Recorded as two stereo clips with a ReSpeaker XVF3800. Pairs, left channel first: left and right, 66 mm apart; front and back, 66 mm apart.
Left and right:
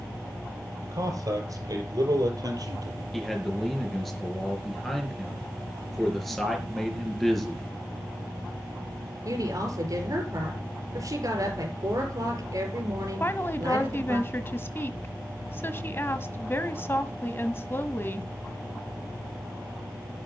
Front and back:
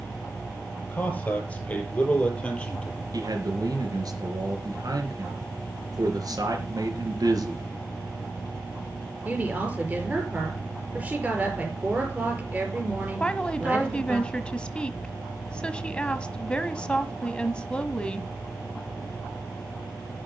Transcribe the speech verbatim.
Cossacks paid little attention to him. He had to lean against the wall behind him, for the sight made him dizzy. Beauty also did her part, for she got up at four o'clock every morning. Finally, Dorothy ventured to speak, so she asked very softly and slowly,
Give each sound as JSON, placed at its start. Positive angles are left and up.
{"t": 0.8, "sound": "a man speaking", "azimuth_deg": -65, "distance_m": 5.0}
{"t": 3.1, "sound": "a man speaking", "azimuth_deg": 175, "distance_m": 4.0}
{"t": 9.2, "sound": "a woman speaking", "azimuth_deg": -115, "distance_m": 5.0}
{"t": 13.2, "sound": "a woman speaking", "azimuth_deg": 65, "distance_m": 1.2}